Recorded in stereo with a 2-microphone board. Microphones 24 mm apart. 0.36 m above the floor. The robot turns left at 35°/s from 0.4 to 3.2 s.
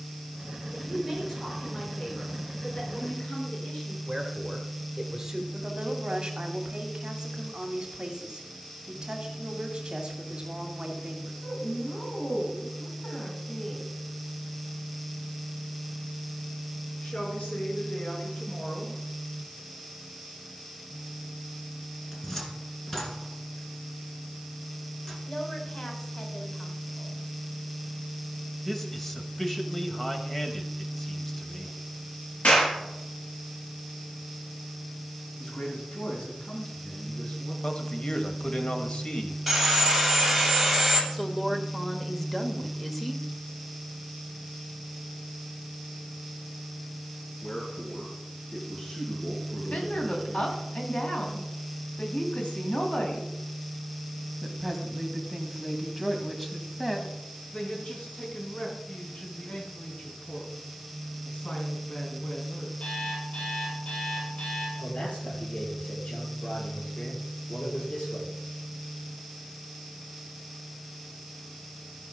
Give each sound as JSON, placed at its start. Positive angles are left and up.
{"t": 0.7, "sound": "a woman speaking", "azimuth_deg": -160, "distance_m": 4.0}
{"t": 4.1, "sound": "a man speaking", "side_deg": -15, "distance_m": 1.5}
{"t": 5.5, "sound": "a woman speaking", "side_deg": -30, "distance_m": 2.0}
{"t": 11.4, "sound": "a woman speaking", "side_deg": 45, "distance_m": 2.5}
{"t": 17.0, "sound": "a woman speaking", "side_deg": 65, "distance_m": 4.5}
{"t": 22.1, "sound": "a cupboard door", "side_deg": 15, "distance_m": 2.0}
{"t": 25.3, "sound": "a woman speaking", "side_deg": 50, "distance_m": 2.5}
{"t": 28.6, "sound": "a man speaking", "side_deg": 15, "distance_m": 1.4}
{"t": 32.4, "sound": "a clap", "side_deg": 80, "distance_m": 4.5}
{"t": 35.4, "sound": "a man speaking", "side_deg": 70, "distance_m": 4.0}
{"t": 37.6, "sound": "a man speaking", "side_deg": 50, "distance_m": 1.4}
{"t": 39.5, "sound": "sawing", "side_deg": 0, "distance_m": 2.0}
{"t": 41.1, "sound": "a woman speaking", "side_deg": 10, "distance_m": 1.1}
{"t": 47.4, "sound": "a man speaking", "side_deg": 45, "distance_m": 3.5}
{"t": 49.6, "sound": "a woman speaking", "side_deg": 65, "distance_m": 2.5}
{"t": 54.4, "sound": "a woman speaking", "side_deg": 5, "distance_m": 1.8}
{"t": 57.5, "sound": "a man speaking", "side_deg": 65, "distance_m": 3.5}
{"t": 62.8, "sound": "an alarm clock", "side_deg": 65, "distance_m": 5.0}
{"t": 64.8, "sound": "a man speaking", "side_deg": 75, "distance_m": 6.5}